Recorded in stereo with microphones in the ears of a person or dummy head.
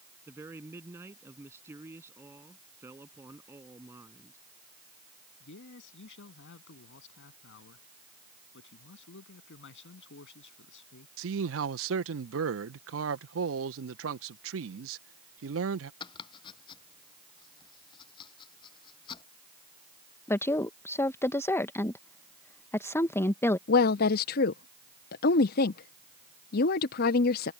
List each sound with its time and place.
0.3 s a man speaking: 10° right (ahead or behind)
5.4 s a man speaking: 65° left (ahead or behind)
11.2 s a man speaking: 65° right (ahead or behind)
16.0 s chopping: 30° left (ahead or behind)
20.3 s a woman speaking: 10° left (ahead or behind)
23.7 s a woman speaking: 50° left (ahead or behind)